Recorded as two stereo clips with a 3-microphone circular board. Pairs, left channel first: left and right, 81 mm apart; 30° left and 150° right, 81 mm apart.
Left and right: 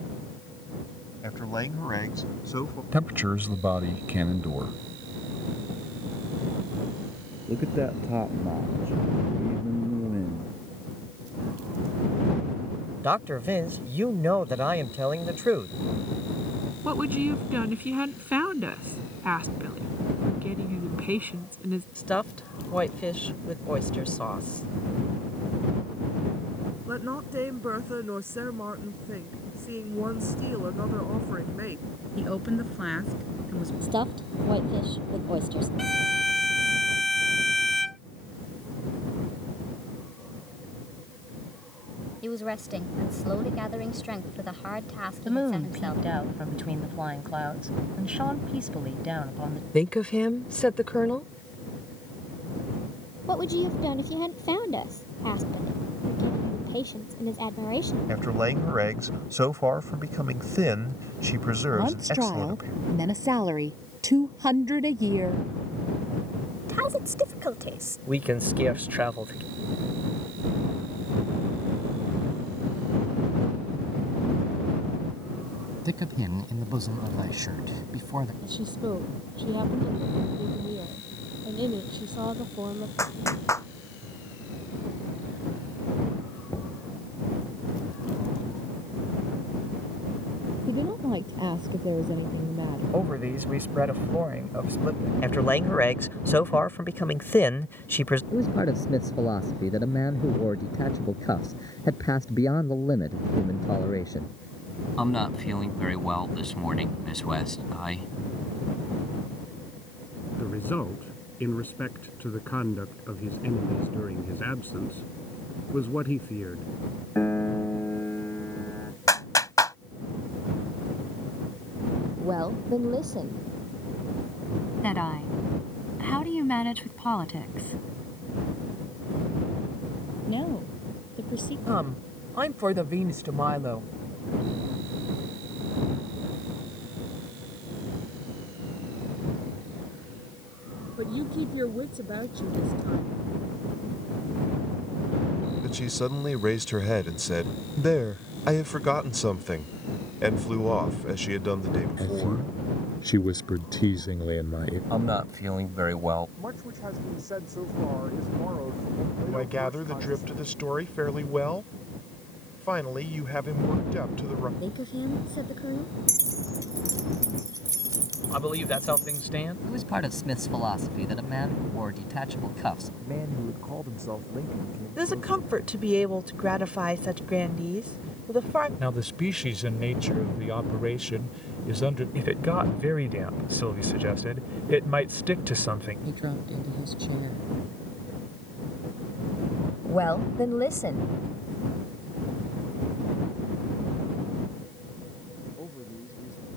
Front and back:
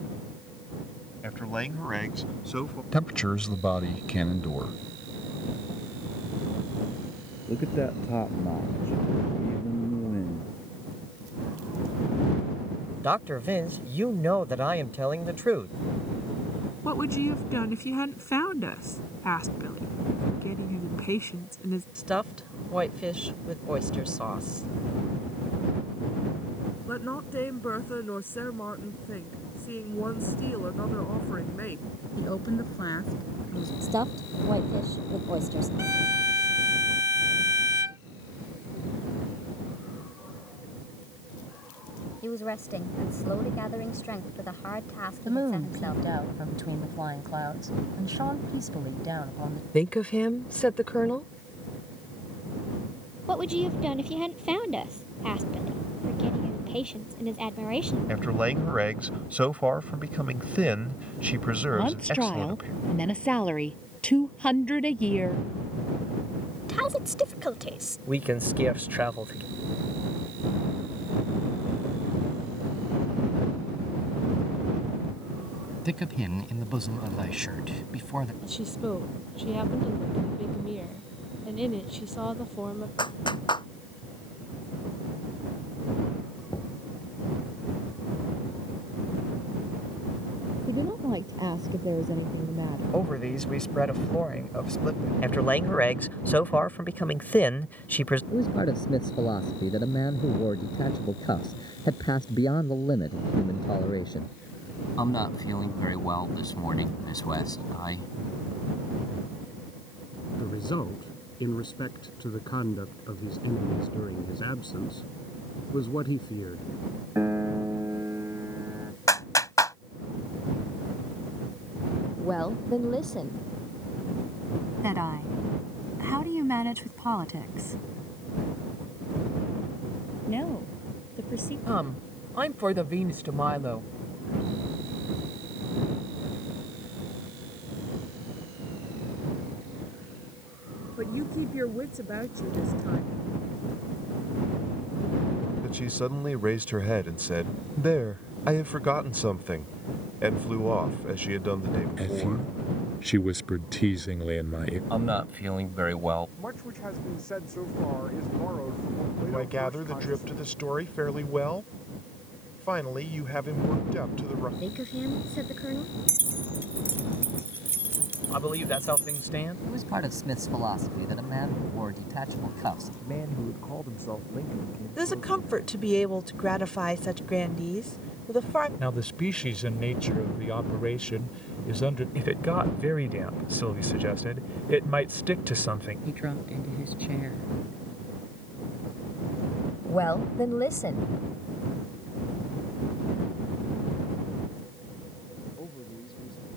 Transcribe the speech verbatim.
After laying her eggs, so far... Temperatures the body can endure. Look at that top notch, even in the wind. Doctor Vince, you know that I am telling the truth. What would you have done if you hadn't found us? Asked Billy, forgetting his impatience and his stuffed whitefish with oyster sauce. Let not Dame Bertha nor Sir Martin think, seeing one steal another offering mate. He opened the flask and was stuffed whitefish with oysters. He was resting and slowly gathering strength for the hard task he had set himself. The moon peeped out from between the flying clouds and shone peacefully down upon the... Think of him, said the Colonel. What would you have done if you hadn't found us? Asked Billy, forgetting his impatience and his admiration. After laying her eggs, so far from becoming thin, she preserves an excellent trial, appearance. And then a salary, two hundred a year. It has its difficulties. We can scarce travel together. Stick a pin in the bosom of thy shirt before the... As she spoke, she happened to look in the big mirror, and in it she saw the form of... We do not like to ask if there is anything the matter. Over these we spread a flooring of split wood. After laying her eggs, so far from becoming thin, she pres... It was part of Smith's philosophy that a man who wore detachable cuffs had passed beyond the limit of human toleration. I'm not feeling very well this morning, Miss West. I... The result, in respect to the conduct of his enemies during his absence, was what he feared. Well, then listen. Said I. How do you manage with politics? No. The proceed... Um, I'm for the Venus de Milo. But you keep your wits about you this time. But she suddenly raised her head and said, "There, I have forgotten something," and flew off as she had done the day before. She whispered teasingly in my ear. I'm not feeling very well. Much which has been said so far is borrowed from... Do I gather the drift of the story fairly well? Finally, you have him worked up to the right... Think of him, said the Colonel. I believe that's how things stand. It was part of Smith's philosophy that a man who wore detachable cuffs... A man who had called himself Lincoln... It is a comfort to be able to gratify such grandees with a far... Now the species and nature of the operation is under... If it got very damp, Sylvie suggested, it might stick to something. He dropped into his chair. Well, then listen.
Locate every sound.
1.2 s a man speaking: 90° left; by 2.8 s 130° left
2.9 s a man speaking: 45° right
7.5 s a man speaking: 30° right
13.0 s a man speaking: 115° right
16.9 s a woman speaking: 25° right
21.9 s a woman speaking: 145° left
26.9 s a woman speaking: 30° right
32.2 s a woman speaking: 5° right
33.8 s a woman speaking: 105° right
35.8 s a violin: straight behind
42.2 s a woman speaking: straight ahead
45.2 s a woman speaking: 165° right
49.7 s a woman speaking: 55° left
53.3 s a woman speaking: 130° left
58.1 s a man speaking: 85° right
61.7 s a woman speaking: 45° right
66.7 s a woman speaking: 70° right
68.1 s a man speaking: 120° right
75.8 s a man speaking: 70° right
78.4 s a woman speaking: 65° right
83.0 s a clap: 40° left
86.5 s knocking: 45° left
90.7 s a woman speaking: 115° right
92.9 s a man speaking: 45° right
95.2 s a man speaking: 70° left
98.3 s a man speaking: 50° left
105.0 s a man speaking: 10° left
110.4 s a man speaking: 25° left
117.2 s a piano: 155° left
119.1 s a clap: 60° left
122.2 s a woman speaking: 55° right
124.8 s a woman speaking: 160° left
130.3 s a woman speaking: 90° left
131.7 s a woman speaking: 105° right
141.0 s a woman speaking: 100° right
145.6 s a man speaking: straight behind
152.0 s a man speaking: 120° left
154.9 s a man speaking: 90° right
156.4 s a man speaking: 50° right
159.3 s a man speaking: 60° left
164.6 s a woman speaking: 110° left
166.1 s keys jangling: 100° right
168.3 s a man speaking: 40° left
169.7 s a man speaking: 175° left
173.0 s a man speaking: 30° right
175.0 s a woman speaking: 35° right
178.8 s a man speaking: 20° right
182.2 s a man speaking: 120° right
186.1 s a woman speaking: 80° right
189.8 s a woman speaking: 60° left
195.6 s a man speaking: 40° left